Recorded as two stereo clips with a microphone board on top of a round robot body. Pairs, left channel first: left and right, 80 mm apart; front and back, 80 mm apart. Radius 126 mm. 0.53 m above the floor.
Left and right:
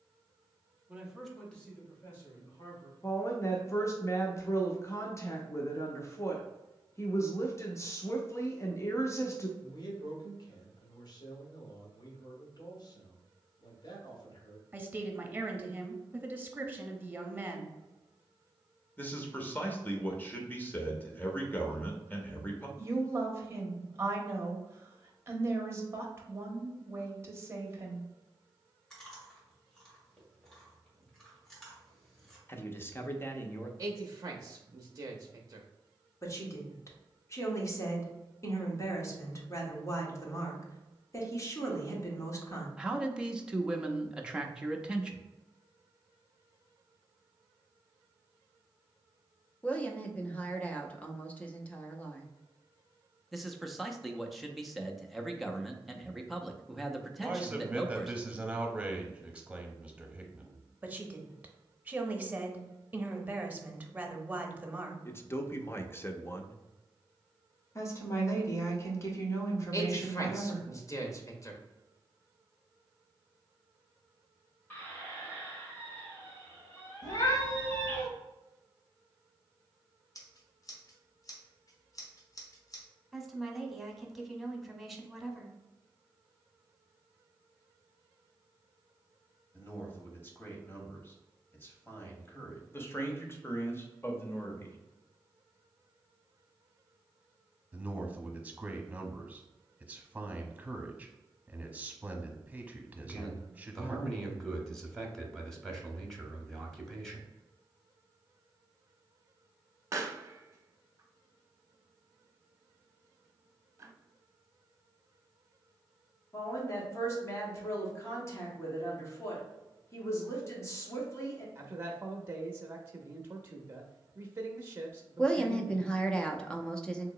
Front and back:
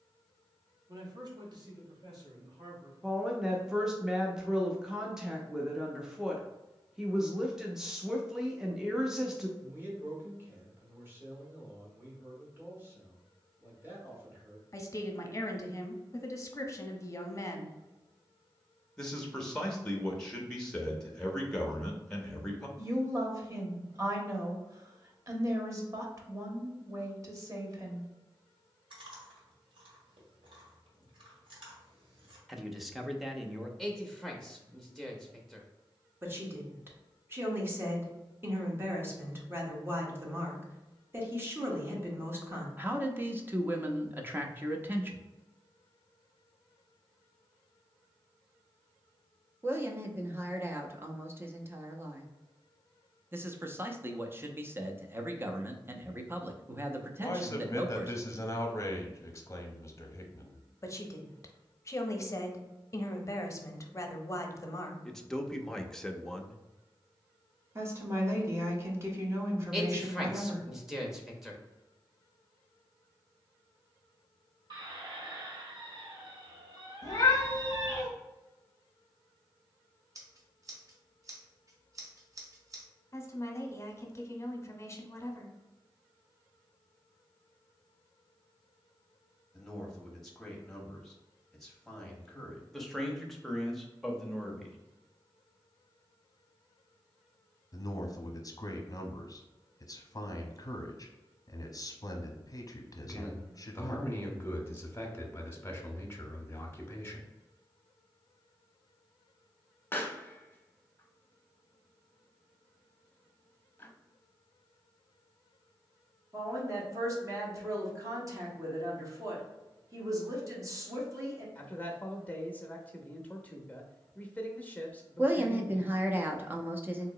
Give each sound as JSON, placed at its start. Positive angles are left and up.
{"t": 0.9, "sound": "a man speaking", "azimuth_deg": -160, "distance_m": 1.1}
{"t": 3.0, "sound": "a woman speaking", "azimuth_deg": 100, "distance_m": 0.7}
{"t": 9.6, "sound": "a man speaking", "azimuth_deg": 120, "distance_m": 1.4}
{"t": 14.7, "sound": "a woman speaking", "azimuth_deg": -35, "distance_m": 1.0}
{"t": 19.0, "sound": "a man speaking", "azimuth_deg": 65, "distance_m": 0.9}
{"t": 22.8, "sound": "a woman speaking", "azimuth_deg": -145, "distance_m": 1.2}
{"t": 28.9, "sound": "chewing", "azimuth_deg": 170, "distance_m": 1.7}
{"t": 32.5, "sound": "a man speaking", "azimuth_deg": 95, "distance_m": 0.7}
{"t": 33.8, "sound": "a man speaking", "azimuth_deg": -95, "distance_m": 0.7}
{"t": 36.2, "sound": "a woman speaking", "azimuth_deg": 130, "distance_m": 1.4}
{"t": 42.8, "sound": "a man speaking", "azimuth_deg": -160, "distance_m": 0.8}
{"t": 49.6, "sound": "a woman speaking", "azimuth_deg": 150, "distance_m": 0.8}
{"t": 53.3, "sound": "a man speaking", "azimuth_deg": 180, "distance_m": 0.7}
{"t": 57.2, "sound": "a man speaking", "azimuth_deg": -25, "distance_m": 1.0}
{"t": 60.8, "sound": "a woman speaking", "azimuth_deg": -30, "distance_m": 0.9}
{"t": 65.0, "sound": "a man speaking", "azimuth_deg": 80, "distance_m": 0.7}
{"t": 67.8, "sound": "a woman speaking", "azimuth_deg": 130, "distance_m": 1.3}
{"t": 69.7, "sound": "a man speaking", "azimuth_deg": 95, "distance_m": 1.1}
{"t": 74.7, "sound": "a squeak", "azimuth_deg": 155, "distance_m": 1.5}
{"t": 77.0, "sound": "a cat meowing", "azimuth_deg": 55, "distance_m": 0.6}
{"t": 80.2, "sound": "scissors", "azimuth_deg": 135, "distance_m": 0.9}
{"t": 83.1, "sound": "a woman speaking", "azimuth_deg": -5, "distance_m": 1.0}
{"t": 89.5, "sound": "a man speaking", "azimuth_deg": 80, "distance_m": 1.4}
{"t": 92.7, "sound": "a man speaking", "azimuth_deg": 85, "distance_m": 1.0}
{"t": 97.7, "sound": "a man speaking", "azimuth_deg": -25, "distance_m": 1.0}
{"t": 103.0, "sound": "a man speaking", "azimuth_deg": 5, "distance_m": 1.1}
{"t": 109.9, "sound": "a pop", "azimuth_deg": -55, "distance_m": 0.8}
{"t": 116.3, "sound": "a woman speaking", "azimuth_deg": 140, "distance_m": 1.5}
{"t": 121.5, "sound": "a man speaking", "azimuth_deg": -55, "distance_m": 0.7}
{"t": 125.2, "sound": "a woman speaking", "azimuth_deg": 155, "distance_m": 0.7}